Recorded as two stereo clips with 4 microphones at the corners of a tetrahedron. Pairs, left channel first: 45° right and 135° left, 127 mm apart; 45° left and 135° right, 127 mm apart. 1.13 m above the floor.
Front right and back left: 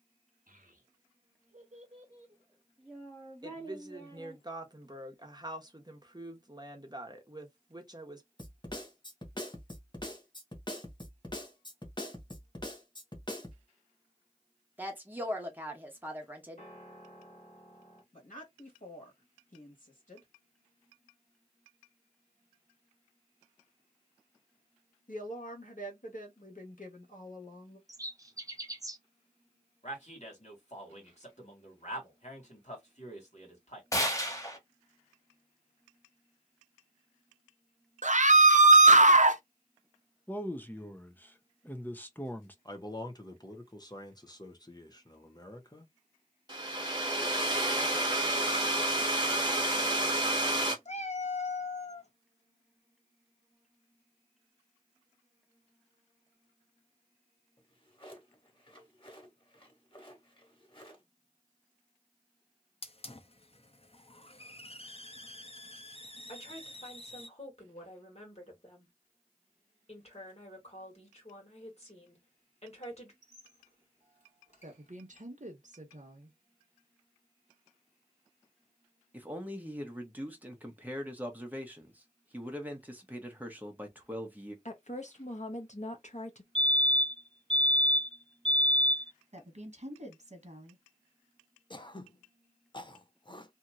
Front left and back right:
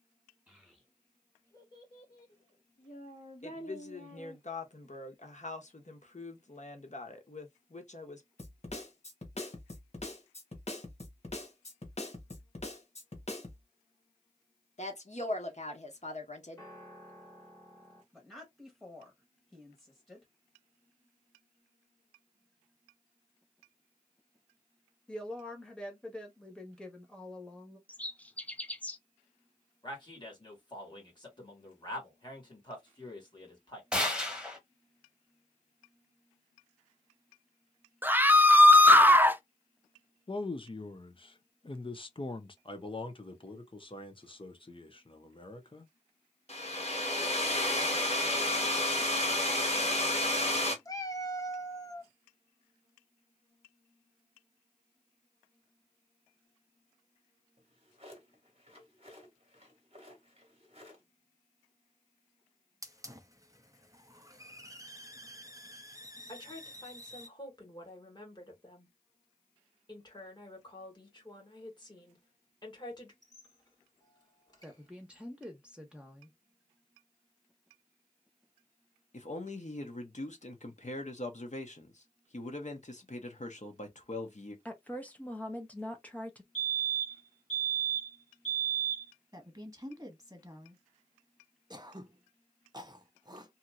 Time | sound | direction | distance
0.5 | a child speaking | 145° left | 1.1 m
3.4 | a woman speaking | 75° left | 0.9 m
8.4 | a snare drum | 10° left | 0.9 m
14.8 | a woman speaking | 60° left | 1.1 m
16.6 | a piano | 15° right | 1.6 m
18.1 | a woman speaking | 35° right | 1.5 m
25.1 | a woman speaking | 40° right | 1.4 m
27.9 | a bird | 115° left | 0.5 m
29.8 | a man speaking | 10° right | 2.0 m
33.9 | a gunshot | 60° right | 1.0 m
38.0 | a scream | 150° left | 0.5 m
40.3 | a man speaking | 20° left | 0.5 m
42.6 | a man speaking | 5° left | 0.8 m
46.5 | a hair dryer | 80° left | 1.1 m
50.9 | a cat meowing | 15° right | 0.7 m
57.6 | a drawer | 95° right | 1.3 m
62.8 | a hiss | 75° right | 0.5 m
66.3 | a woman speaking | 10° right | 1.9 m
73.2 | a squeak | 15° right | 1.6 m
74.6 | a woman speaking | 145° left | 0.8 m
79.1 | a man speaking | 60° left | 0.9 m
84.7 | a woman speaking | 35° right | 0.9 m
86.5 | a fire alarm | 50° left | 2.0 m
89.3 | a woman speaking | 160° left | 0.9 m
91.7 | throat clearing | 90° right | 0.5 m